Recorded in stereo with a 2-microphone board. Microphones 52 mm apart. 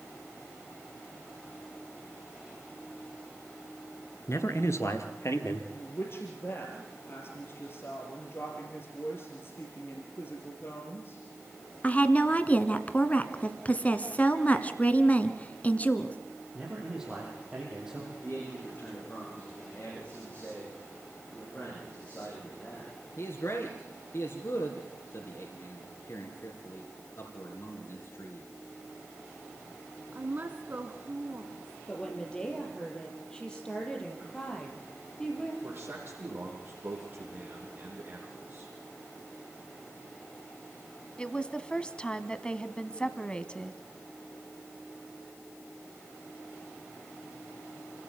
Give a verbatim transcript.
Never in his life had he been. Which of them? Asked Mistress Alvin, dropping his voice and speaking in quizzical tones. I had no idea that poor Ratcliffe possessed so much ready money and jewels. Never in his life had he been so. The agent returned the promise to his hand and said, "Your friend has decided on that." He is great. He is good, said the agent, peering fearfully upward among the mist trees. I must go home. But when Medea heard it, she started and cried, "Beware!" For sex belongs both to man and animals. It was the first time that they had been separated.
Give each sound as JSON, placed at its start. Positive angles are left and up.
{"t": 4.3, "sound": "a man speaking", "side_deg": 60, "distance_m": 2.0}
{"t": 5.7, "sound": "a woman speaking", "side_deg": 50, "distance_m": 4.0}
{"t": 11.8, "sound": "a woman speaking", "side_deg": 30, "distance_m": 1.6}
{"t": 16.5, "sound": "a man speaking", "side_deg": -10, "distance_m": 6.0}
{"t": 18.2, "sound": "a man speaking", "side_deg": 25, "distance_m": 9.0}
{"t": 23.2, "sound": "a man speaking", "side_deg": 60, "distance_m": 3.0}
{"t": 30.1, "sound": "a woman speaking", "side_deg": -35, "distance_m": 1.4}
{"t": 31.9, "sound": "a woman speaking", "side_deg": 15, "distance_m": 5.0}
{"t": 35.6, "sound": "a man speaking", "side_deg": -40, "distance_m": 6.5}
{"t": 41.2, "sound": "a woman speaking", "side_deg": 20, "distance_m": 1.1}